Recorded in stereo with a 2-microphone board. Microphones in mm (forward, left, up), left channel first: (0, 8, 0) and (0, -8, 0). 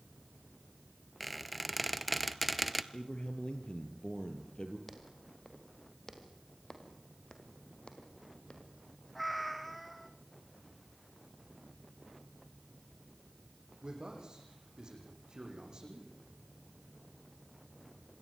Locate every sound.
1.2 s a squeak: centre (ahead or behind), 0.9 m
2.9 s a man speaking: 60° left (ahead or behind), 3 m
4.9 s footsteps: 5° left (ahead or behind), 5 m; by 8.7 s 65° left (ahead or behind), 5 m
9.2 s a cat meowing: centre (ahead or behind), 2 m
13.8 s a man speaking: 50° right (ahead or behind), 8 m